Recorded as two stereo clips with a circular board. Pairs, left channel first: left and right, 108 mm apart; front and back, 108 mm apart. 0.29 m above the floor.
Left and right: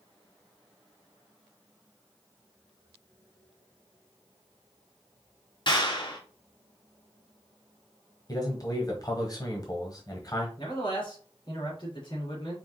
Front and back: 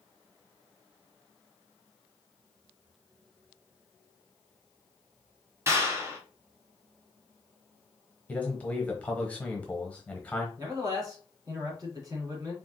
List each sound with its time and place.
5.7 s a clap: 120° left, 1.3 m
8.3 s a man speaking: 70° left, 1.1 m
10.6 s a man speaking: 130° left, 2.5 m